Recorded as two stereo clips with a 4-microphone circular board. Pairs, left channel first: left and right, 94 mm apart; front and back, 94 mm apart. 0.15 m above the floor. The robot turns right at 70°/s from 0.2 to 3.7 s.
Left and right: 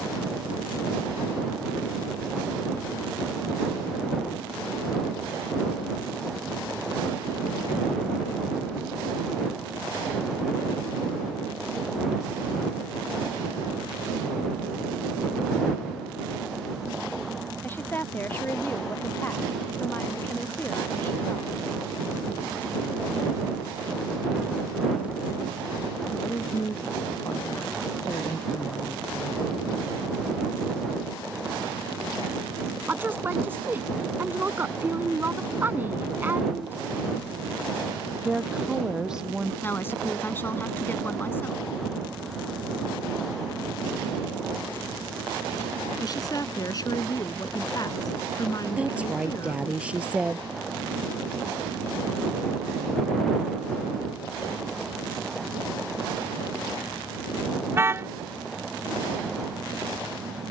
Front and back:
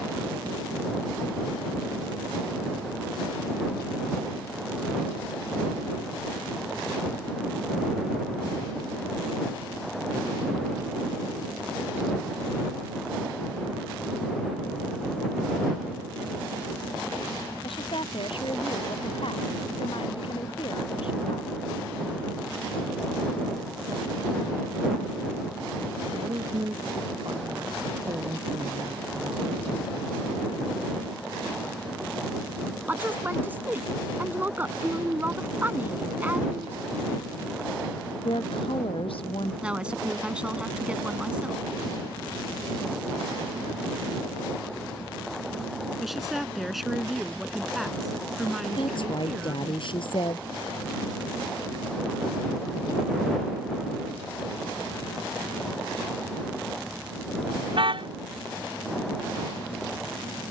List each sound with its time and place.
17.6 s a woman speaking: 20° left
26.1 s a woman speaking: 135° left
32.9 s a woman speaking: 135° right
38.2 s a woman speaking: 10° right
39.6 s a woman speaking: 115° left
46.0 s a woman speaking: 90° left
48.8 s a woman speaking: 15° right
57.7 s a car horn: 155° right